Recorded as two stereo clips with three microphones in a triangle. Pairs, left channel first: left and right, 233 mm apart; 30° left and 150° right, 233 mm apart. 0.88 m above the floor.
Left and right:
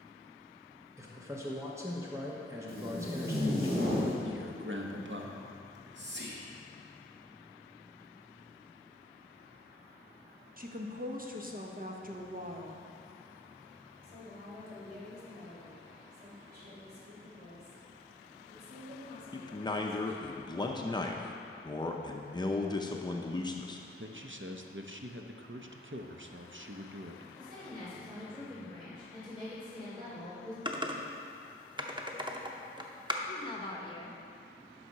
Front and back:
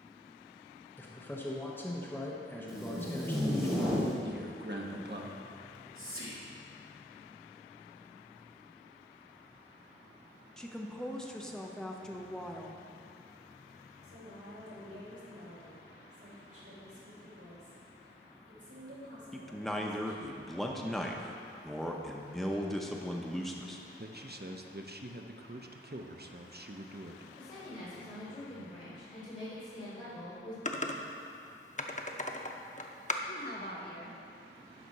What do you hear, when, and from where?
1.0 s a man speaking: 35° right, 1.0 m
2.7 s tape being pulled: 60° right, 2 m
4.2 s a man speaking: 115° right, 1.0 m
5.6 s whispering: 125° right, 1.8 m
10.6 s a woman speaking: 55° right, 0.8 m
14.0 s a woman speaking: 135° right, 3 m
19.3 s a man speaking: 115° left, 0.6 m
24.0 s a man speaking: 110° right, 0.6 m
27.4 s a woman speaking: 25° right, 3 m
30.6 s typing on a keyboard: 25° right, 0.6 m
33.3 s a woman speaking: 30° left, 1.2 m